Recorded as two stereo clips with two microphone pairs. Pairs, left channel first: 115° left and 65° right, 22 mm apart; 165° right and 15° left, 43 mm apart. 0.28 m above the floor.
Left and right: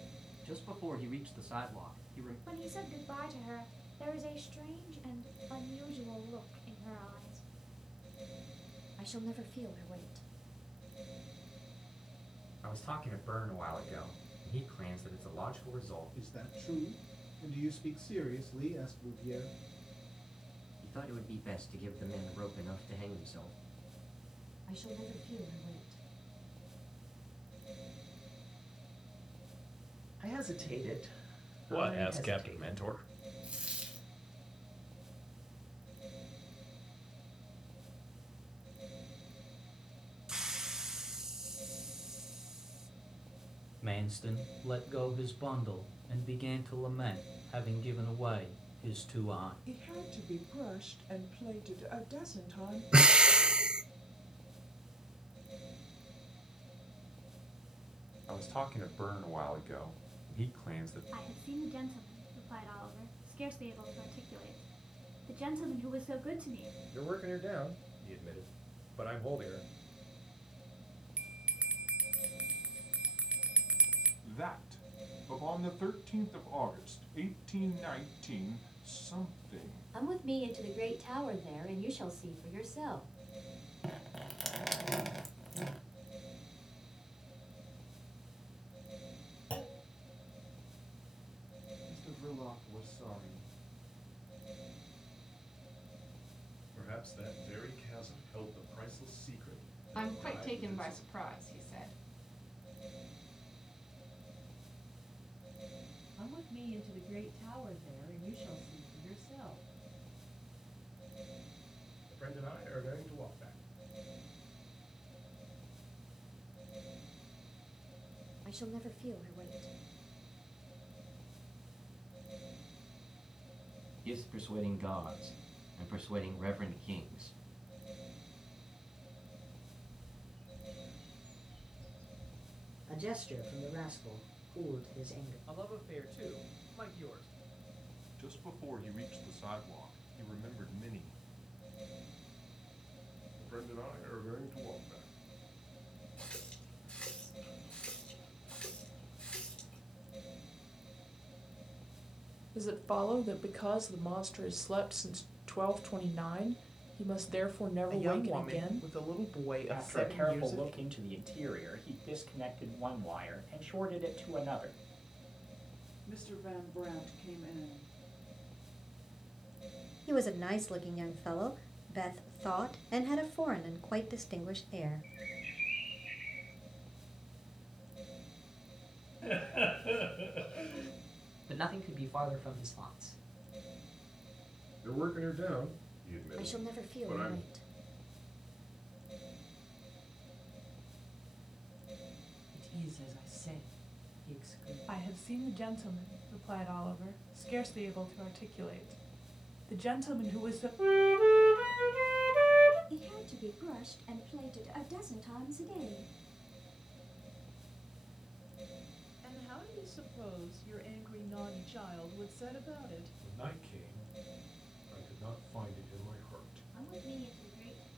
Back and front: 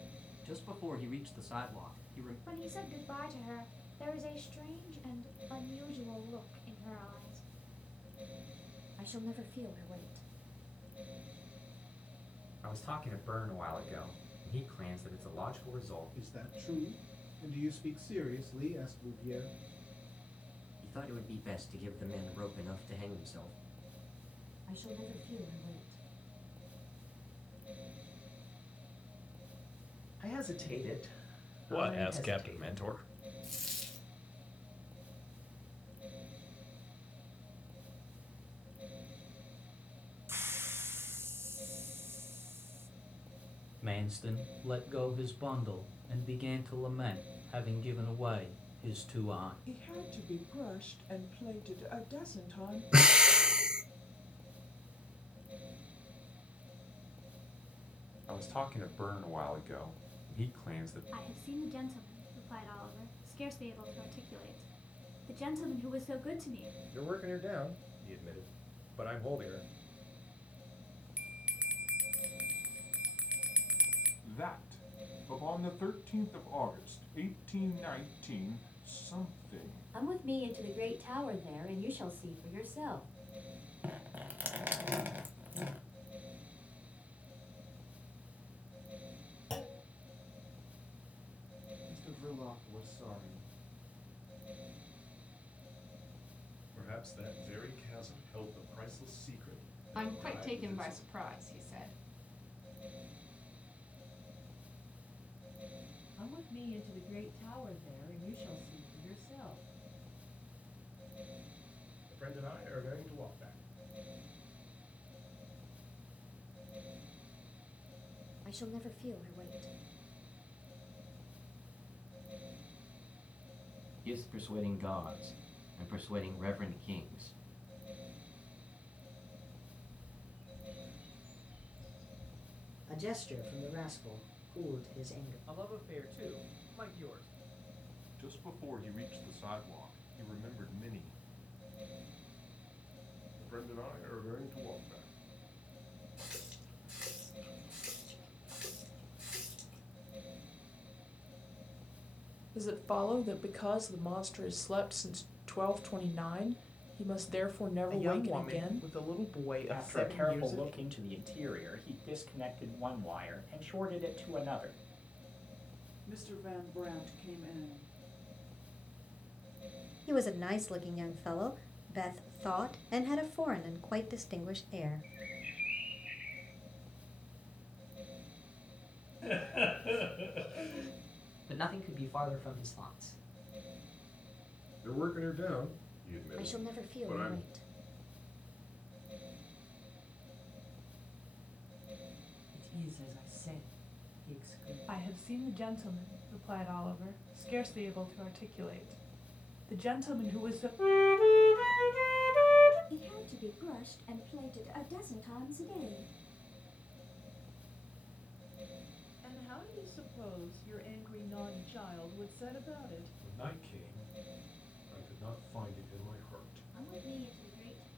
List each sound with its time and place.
0.5 s a man speaking: 60° right, 2 m
2.5 s a woman speaking: 130° right, 1.2 m
9.0 s a woman speaking: 25° left, 1.5 m
12.6 s a man speaking: 125° left, 4 m
16.1 s a man speaking: 80° left, 2.5 m
20.8 s a man speaking: 110° left, 3 m
24.7 s a woman speaking: straight ahead, 1.9 m
30.2 s a woman speaking: 100° right, 2 m
31.7 s a man speaking: 115° left, 0.9 m
33.4 s a dropped coin: 85° right, 1.8 m
40.3 s a hiss: 5° right, 0.8 m
43.8 s a man speaking: 80° left, 1.3 m
49.7 s a woman speaking: 115° right, 1.9 m
52.9 s breathing: 50° right, 0.5 m
58.3 s a man speaking: 135° left, 1.5 m
61.1 s a woman speaking: 75° right, 2.5 m
66.9 s a man speaking: 30° right, 1.1 m
71.2 s a bell: 50° right, 0.6 m
74.2 s a man speaking: 175° left, 1.6 m
79.9 s a woman speaking: 10° right, 1.9 m
83.8 s dripping: 30° left, 1.1 m
89.5 s a clunk: 115° left, 1.1 m
91.9 s a man speaking: 80° left, 3.5 m
96.8 s a man speaking: 125° left, 3.5 m
100.0 s a woman speaking: 85° left, 2.5 m
106.2 s a woman speaking: 125° right, 2.5 m
112.1 s a man speaking: 95° left, 3.5 m
118.5 s a woman speaking: 80° right, 0.9 m
124.0 s a man speaking: 35° right, 3 m
129.8 s a bird: 115° left, 3 m
132.9 s a man speaking: 70° right, 2.5 m
135.5 s a man speaking: 5° left, 1.0 m
138.2 s a man speaking: 30° right, 1.5 m
143.4 s a man speaking: 120° right, 2 m
146.2 s a running tap: 85° left, 3.5 m
152.6 s a woman speaking: 75° right, 1.1 m
157.9 s a woman speaking: 175° left, 1.0 m
159.7 s a man speaking: 45° right, 1.8 m
166.1 s a woman speaking: 90° left, 3.5 m
170.1 s a woman speaking: 85° left, 1.0 m
175.0 s a bird: 65° left, 1.3 m
179.2 s laughter: 120° left, 1.8 m
181.5 s a man speaking: 105° right, 2.0 m
184.8 s a man speaking: 95° right, 3 m
186.4 s a woman speaking: 20° right, 1.1 m
192.5 s a woman speaking: 20° left, 1.3 m
194.9 s a woman speaking: 35° left, 1.5 m
200.8 s a flute: 95° right, 2.5 m
202.9 s a woman speaking: 120° right, 2 m
209.2 s a woman speaking: 145° right, 1.3 m
213.2 s a man speaking: 110° right, 2.5 m
216.7 s a woman speaking: 130° left, 4 m